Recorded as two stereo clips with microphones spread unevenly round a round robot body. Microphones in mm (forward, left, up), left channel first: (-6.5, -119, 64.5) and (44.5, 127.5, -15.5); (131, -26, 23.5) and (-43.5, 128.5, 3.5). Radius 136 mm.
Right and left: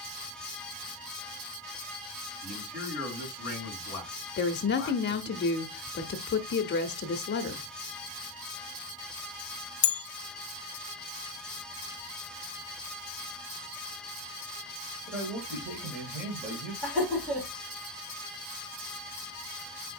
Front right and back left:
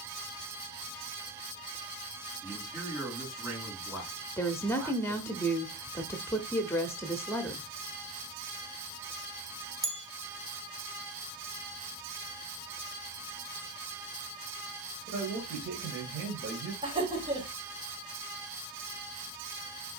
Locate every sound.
2.4 s a man speaking: 60° left, 4.5 m
4.4 s a woman speaking: 115° right, 0.8 m
9.8 s a bell: 145° right, 0.6 m
15.1 s a man speaking: 115° left, 2.0 m
16.8 s laughter: 80° left, 1.8 m